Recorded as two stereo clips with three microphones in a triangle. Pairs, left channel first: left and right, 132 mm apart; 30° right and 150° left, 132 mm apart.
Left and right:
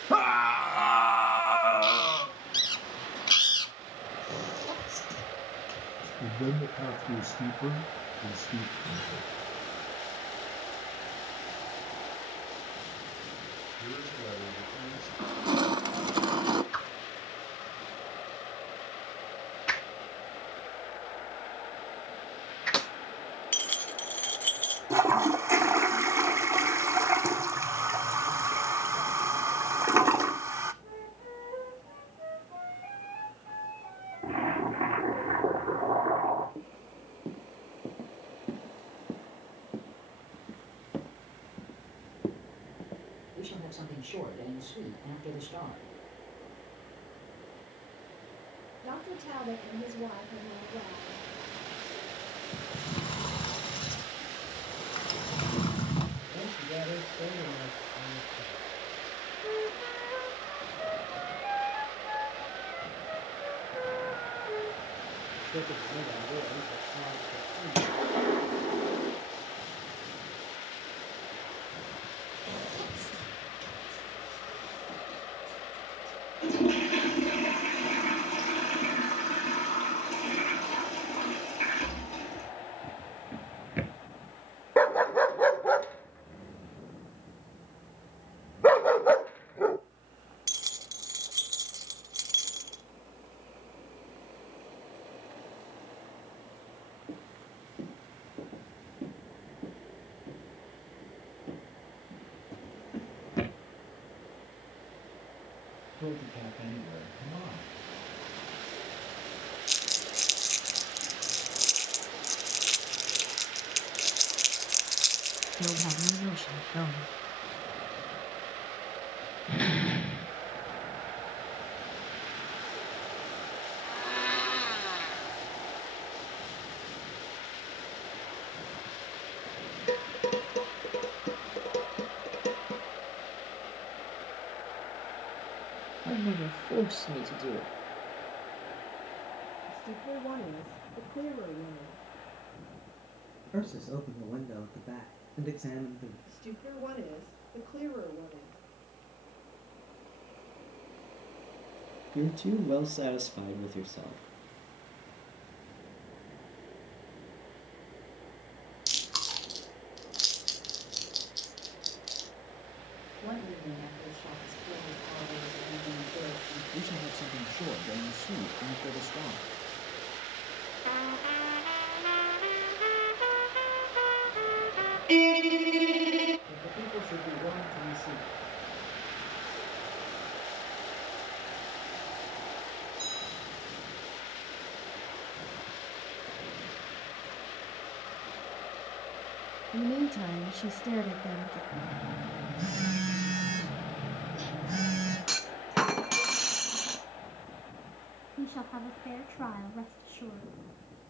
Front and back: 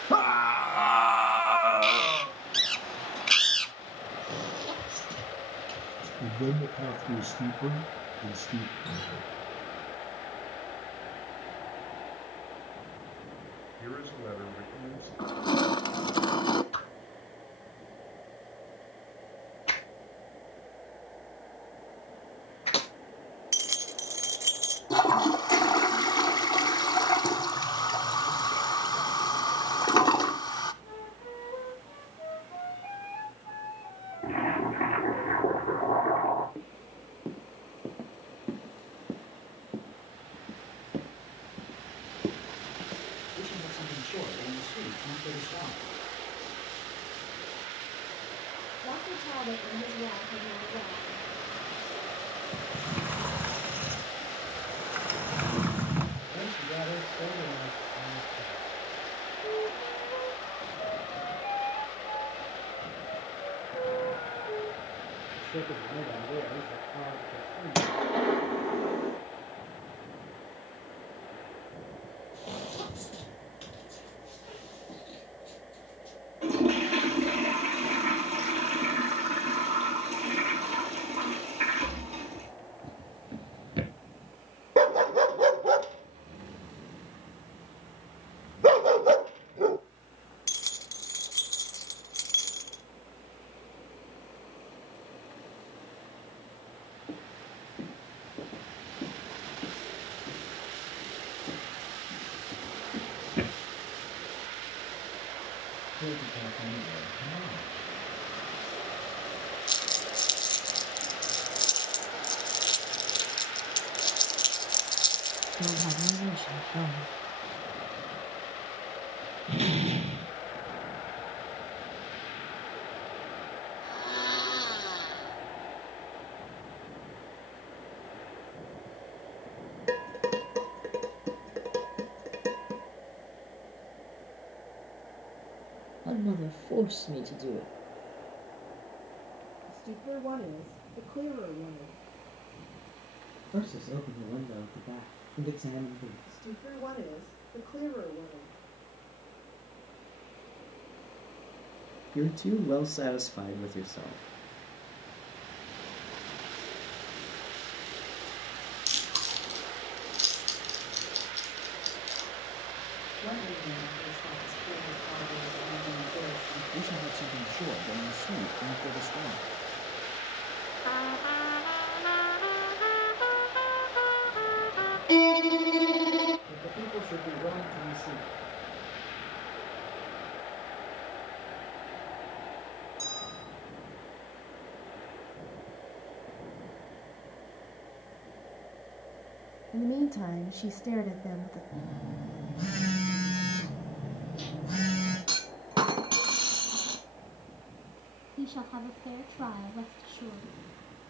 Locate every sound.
0.1 s a scream: 10° right, 1.5 m; by 2.4 s 135° left, 1.6 m
1.8 s a bird: 55° left, 0.6 m
4.2 s footsteps: 150° right, 4 m; by 6.1 s 170° right, 3 m
6.2 s a man speaking: 155° left, 1.7 m
8.8 s a guitar: 80° right, 7 m
13.8 s a man speaking: 40° left, 2.5 m
15.2 s crushing: 60° right, 0.7 m
16.7 s a whoosh: 5° left, 1.2 m
23.5 s keys jangling: 145° left, 0.7 m
24.9 s a toilet flushing: 40° right, 0.7 m
30.8 s a flute: 70° right, 7 m
34.2 s boiling: 55° right, 6.5 m
36.5 s footsteps: 125° right, 3 m; by 43.0 s 130° left, 1.7 m
43.4 s a man speaking: 55° right, 8.5 m
48.8 s a woman speaking: 85° right, 4.5 m
52.5 s a sliding door: 85° left, 1.4 m
56.3 s a man speaking: 85° right, 7 m
59.4 s a flute: 5° right, 0.8 m
65.4 s a man speaking: 70° right, 5.5 m
67.8 s a gunshot: 115° right, 6 m
72.3 s footsteps: 65° right, 7 m; by 76.2 s 75° right, 8.5 m
76.4 s a toilet flushing: 120° left, 4 m
82.8 s a drawer: 165° right, 1.6 m
84.8 s a dog barking: 165° left, 0.5 m
90.5 s keys jangling: 65° right, 0.9 m
97.1 s footsteps: 85° right, 9 m; by 102.3 s 70° right, 7 m
102.5 s a drawer: 155° left, 4.5 m
106.0 s a man speaking: 70° right, 5.5 m
109.7 s crumpling: straight ahead, 1.4 m
115.6 s a woman speaking: 175° left, 1.6 m
119.5 s a door slam: 170° left, 1.4 m
123.8 s a blender: 10° left, 0.6 m
129.9 s dishes clattering: 85° left, 1.9 m
136.1 s a man speaking: 175° right, 2.5 m
139.7 s a woman speaking: 110° left, 2.5 m
143.5 s a man speaking: 170° right, 2.5 m
146.3 s a woman speaking: 90° right, 4 m
152.2 s a man speaking: 90° right, 2.5 m
158.9 s chewing: straight behind, 2.5 m
163.2 s a woman speaking: 100° right, 8 m
166.7 s a man speaking: 150° right, 3 m
170.8 s a trumpet: 75° right, 0.7 m
175.1 s a violin: 90° right, 0.6 m
176.5 s a man speaking: 80° right, 7 m
183.0 s a bell: 140° right, 4.5 m
189.7 s a woman speaking: straight ahead, 1.2 m
191.7 s a phone buzzing: 75° right, 7.5 m
195.3 s a clunk: 175° right, 1.2 m
198.4 s a woman speaking: 150° left, 1.6 m